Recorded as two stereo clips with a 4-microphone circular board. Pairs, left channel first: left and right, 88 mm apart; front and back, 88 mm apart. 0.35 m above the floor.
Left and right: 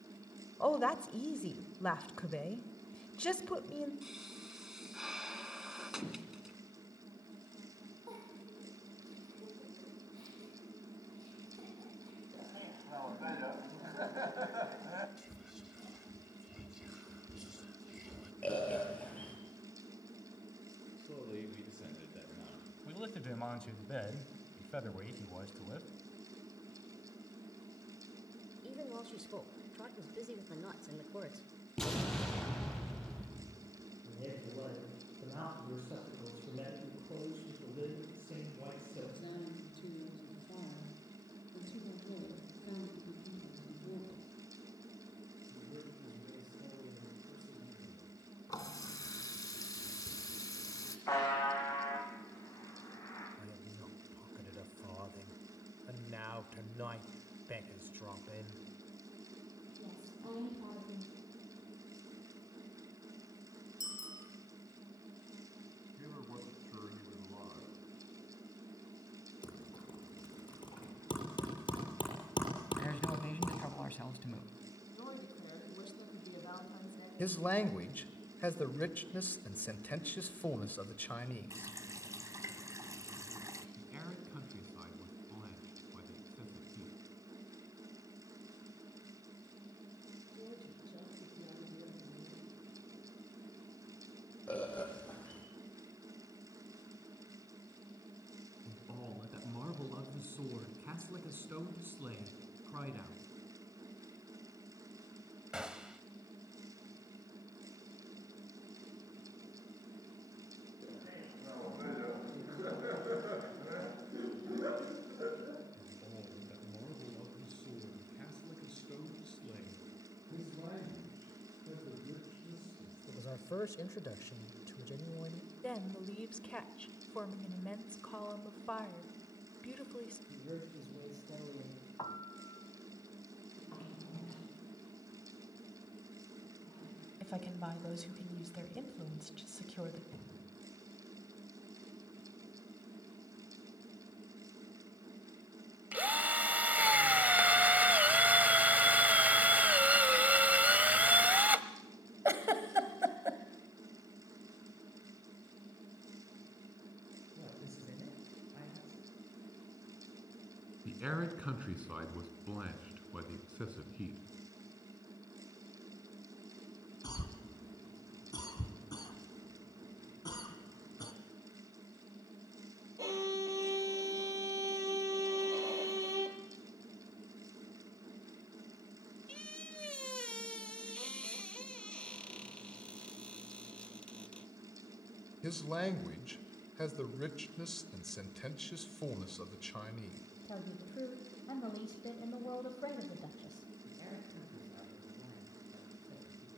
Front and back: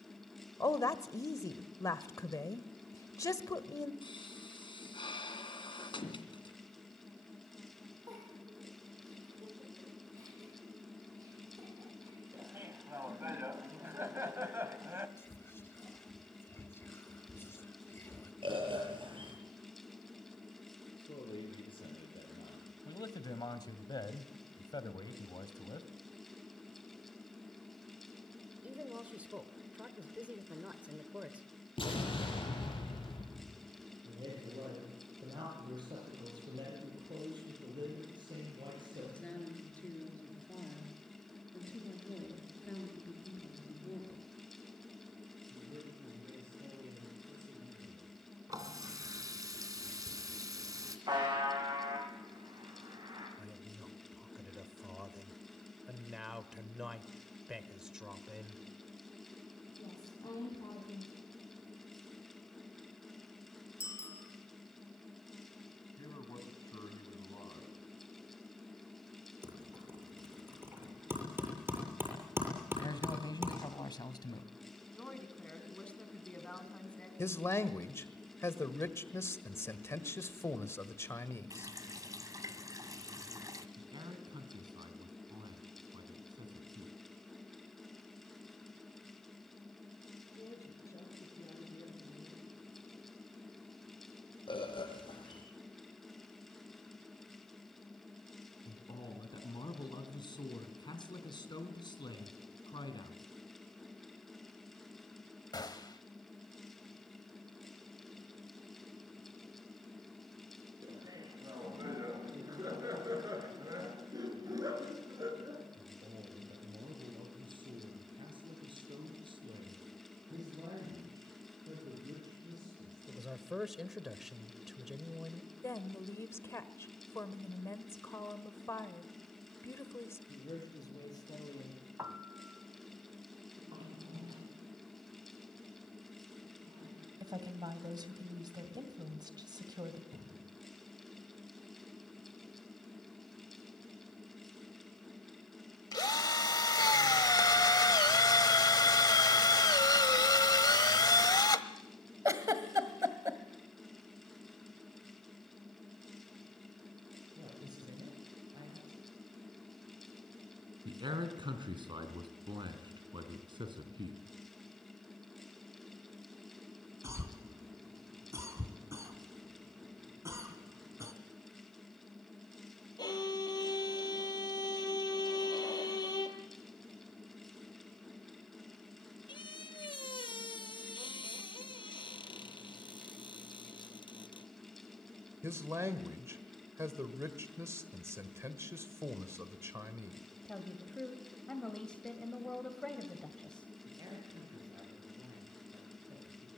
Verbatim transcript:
"Oh, that's easy," laughed Kobay. "Just put me in..." Slowly we descended that mountain. We lifted him onto the bed, the featherweight he was to lift. Even while she spoke, Trot was busy with the nuts and the cords. The edge of the light, the mouth of your receptacles for letting you close with the lid of the same white silk. Down to the fire, and to that hole, found to be deep into the water. The work was made slowly and implicitly. I have not pocketed a farthing, and now tonight beggars drop in. Yes, only farthing. Taylor wasn't sure he was alive. There is no occasion to trouble ourselves to move. Roy declared he wished there could be a Valentine's Day. His language has the richness and sententious fullness of the Chinese. The arid countryside was blanched by the excessive heat. George jumped at the idea of the meeting. And all at that marvel of the sword, cast like a stone to slay, cried out. It was our first introduction to a genuine. Then the leaves catch, forming an immense column of fire, beautifully. He worked his way steadily. If I can buy those who can use their influence to secure the. The arid countryside was blanched by the excessive heat. His language has the richness and sententious fullness of the Chinese. Tell you the truth, I'm the least bit in the world afraid of the Duchess.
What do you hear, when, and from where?
0.6 s a woman speaking: 15° left, 1.0 m
4.0 s a pop: 5° right, 2 m
8.1 s a giggle: 130° right, 8.5 m
12.3 s laughter: 125° right, 2 m
15.2 s whispering: 15° right, 1.6 m
18.4 s a bird: 165° left, 7.5 m
21.0 s a man speaking: 10° right, 6 m
22.9 s a man speaking: 15° left, 1.9 m
28.6 s a woman speaking: 150° right, 1.3 m
31.8 s an explosion: 5° left, 7 m
34.0 s a man speaking: 155° right, 8.5 m
38.9 s a woman speaking: 75° left, 6 m
45.5 s a man speaking: 125° right, 9 m
48.5 s a running tap: 135° left, 2.5 m
51.1 s a buzzer: 145° left, 9.5 m
53.4 s a man speaking: 105° right, 1.3 m
59.8 s a woman speaking: 60° right, 9.5 m
63.8 s a bicycle bell: 60° right, 4.5 m
66.0 s a man speaking: 45° right, 3 m
69.4 s typing on a keyboard: 115° left, 8 m
72.8 s a man speaking: 20° left, 1.8 m
75.0 s a woman speaking: 75° left, 3 m
77.2 s a man speaking: 35° left, 1.5 m
81.5 s a running tap: 140° right, 1.4 m
83.8 s a man speaking: 160° right, 3 m
90.3 s a woman speaking: 55° right, 7 m
94.5 s a bird: 15° left, 5.5 m
98.7 s a man speaking: 25° right, 3.5 m
105.5 s a gunshot: 10° right, 1.5 m
110.8 s laughter: 135° right, 6 m
115.8 s a man speaking: 170° left, 6 m
120.3 s a man speaking: 140° right, 8 m
123.1 s a man speaking: 95° left, 1.2 m
125.6 s a woman speaking: 20° left, 1.2 m
130.3 s a man speaking: 45° right, 7 m
132.0 s a piano: 120° left, 1.1 m
133.6 s a drawer: 155° left, 8 m
137.2 s a woman speaking: 175° right, 2.5 m
140.1 s a cupboard door: 175° right, 4 m
145.9 s a drill: 25° right, 1.1 m
152.2 s a giggle: 140° right, 1.8 m
157.3 s a woman speaking: 145° right, 6.5 m
160.8 s a man speaking: 165° right, 3.5 m
167.0 s a cough: 125° left, 2.5 m
173.0 s a violin: 40° right, 3 m
179.3 s a squeak: 15° left, 1.2 m
185.4 s a man speaking: 175° left, 1.5 m
190.4 s a woman speaking: 80° left, 2 m
193.8 s a man speaking: 130° right, 9 m